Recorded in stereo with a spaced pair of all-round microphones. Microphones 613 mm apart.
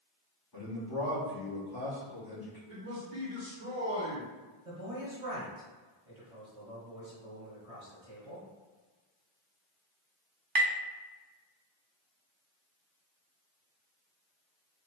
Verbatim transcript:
But in the broad view, a classical education, it must be destroyed. The boy is right, interposed the low voice of the woman across the table.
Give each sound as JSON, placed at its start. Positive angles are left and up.
{"t": 0.5, "sound": "a man speaking", "side_deg": 40, "distance_m": 1.5}
{"t": 2.7, "sound": "a man speaking", "side_deg": -60, "distance_m": 1.2}
{"t": 4.7, "sound": "a man speaking", "side_deg": -60, "distance_m": 1.7}
{"t": 10.6, "sound": "tapping", "side_deg": -35, "distance_m": 0.6}